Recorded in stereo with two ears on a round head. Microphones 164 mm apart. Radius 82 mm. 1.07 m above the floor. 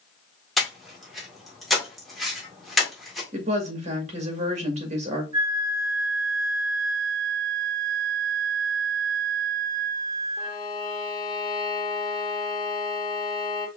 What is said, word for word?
It was, in fact, his aversion to these art.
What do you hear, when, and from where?
0.6 s breathing: centre (ahead or behind), 1.8 m
3.3 s a woman speaking: 40° right (ahead or behind), 1.7 m
5.3 s a flute: 30° right (ahead or behind), 1.5 m
10.4 s a violin: 25° left (ahead or behind), 0.7 m